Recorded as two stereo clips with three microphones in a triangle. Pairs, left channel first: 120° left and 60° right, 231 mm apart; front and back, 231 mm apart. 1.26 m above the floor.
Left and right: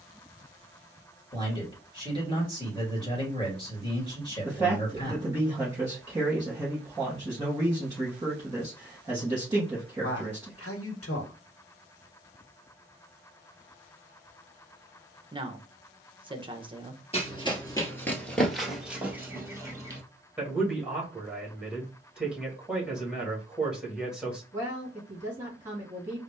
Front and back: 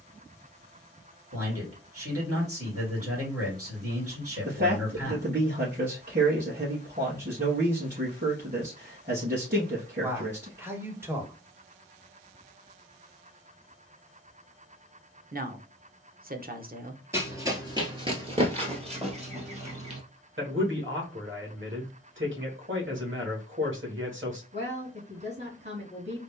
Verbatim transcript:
Blinded, she did not see that the jutting ribs of the ancient ship The were in her fact path. that the bee huntress carries a heavy paunch is no reason to refer to this as a distinctive characteristic. Wow, how you talk. No, said Trysdale. That would be awkward, I admitted, taking it quite as a matter of course that he had so... Well, if he does not come, it will be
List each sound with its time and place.
1.3 s a man speaking: 170° right, 3 m
4.5 s a man speaking: 135° right, 2.5 m
10.0 s a man speaking: 100° left, 1.0 m
15.3 s a man speaking: 125° right, 0.7 m
17.1 s running footsteps: 120° left, 1.3 m; by 20.0 s 130° right, 1.9 m
20.4 s a man speaking: 145° right, 1.6 m
24.5 s a woman speaking: 140° right, 2 m